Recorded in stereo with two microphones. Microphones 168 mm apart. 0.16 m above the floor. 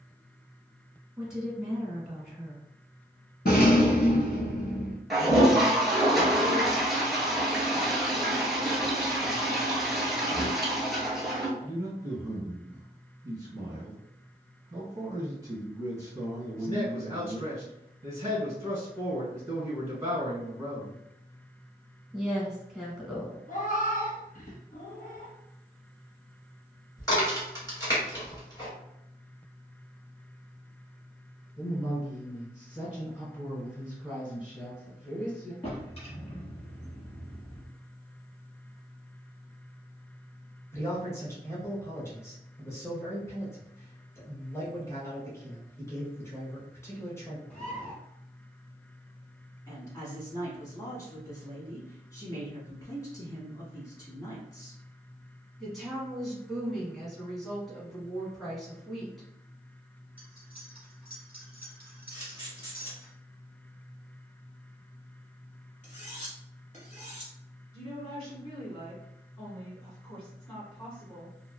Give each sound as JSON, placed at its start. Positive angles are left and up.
{"t": 1.2, "sound": "a woman speaking", "side_deg": -5, "distance_m": 1.1}
{"t": 3.5, "sound": "a rattle", "side_deg": 65, "distance_m": 0.6}
{"t": 5.1, "sound": "a toilet flushing", "side_deg": 0, "distance_m": 0.8}
{"t": 11.6, "sound": "a man speaking", "side_deg": -20, "distance_m": 1.5}
{"t": 16.6, "sound": "a man speaking", "side_deg": -20, "distance_m": 1.5}
{"t": 22.1, "sound": "a woman speaking", "side_deg": -5, "distance_m": 1.0}
{"t": 23.5, "sound": "a cat meowing", "side_deg": 55, "distance_m": 0.9}
{"t": 27.0, "sound": "a crack", "side_deg": 25, "distance_m": 1.4}
{"t": 31.6, "sound": "a woman speaking", "side_deg": 10, "distance_m": 1.4}
{"t": 35.6, "sound": "a drawer", "side_deg": 40, "distance_m": 0.9}
{"t": 40.7, "sound": "a man speaking", "side_deg": 15, "distance_m": 1.1}
{"t": 47.5, "sound": "a bird", "side_deg": 5, "distance_m": 1.2}
{"t": 49.7, "sound": "a woman speaking", "side_deg": 20, "distance_m": 1.1}
{"t": 55.6, "sound": "a woman speaking", "side_deg": 0, "distance_m": 1.3}
{"t": 60.2, "sound": "cutlery clinking", "side_deg": 10, "distance_m": 1.4}
{"t": 62.1, "sound": "a camera shutter", "side_deg": 35, "distance_m": 1.8}
{"t": 65.8, "sound": "cutlery clinking", "side_deg": 50, "distance_m": 1.3}
{"t": 67.7, "sound": "a woman speaking", "side_deg": 25, "distance_m": 1.6}